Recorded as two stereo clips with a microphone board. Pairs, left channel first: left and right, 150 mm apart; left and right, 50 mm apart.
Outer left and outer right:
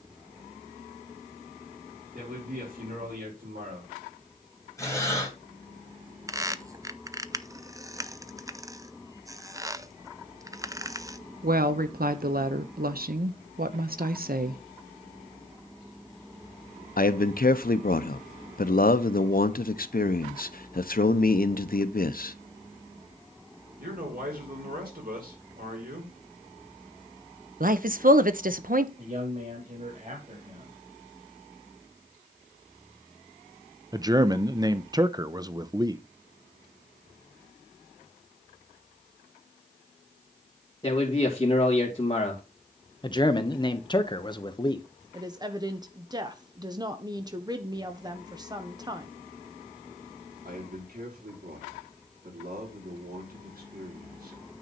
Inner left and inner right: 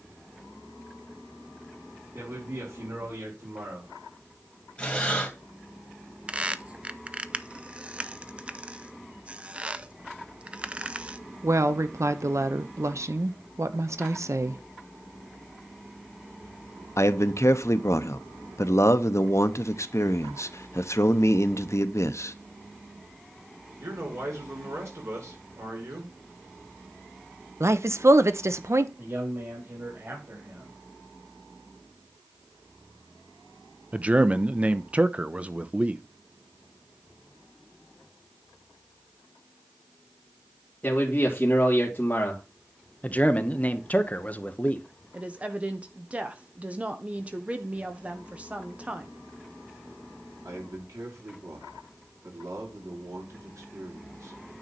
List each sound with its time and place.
2.1 s a man speaking: 80° right, 4 m
4.8 s breathing: 20° left (ahead or behind), 2.5 m
6.3 s a squeak: 20° right (ahead or behind), 0.5 m
11.4 s a woman speaking: 80° right, 0.8 m
17.0 s a man speaking: 75° left (ahead or behind), 0.8 m
23.8 s a man speaking: 85° right, 5 m
27.6 s a man speaking: 70° right (ahead or behind), 0.7 m
29.0 s a man speaking: 55° right (ahead or behind), 3.5 m
33.9 s a man speaking: 25° right (ahead or behind), 0.6 m
40.8 s a man speaking: 30° left (ahead or behind), 2.5 m
43.0 s a man speaking: 30° left (ahead or behind), 1.0 m
45.1 s a woman speaking: 30° right (ahead or behind), 0.9 m
50.5 s a man speaking: 80° right, 3.5 m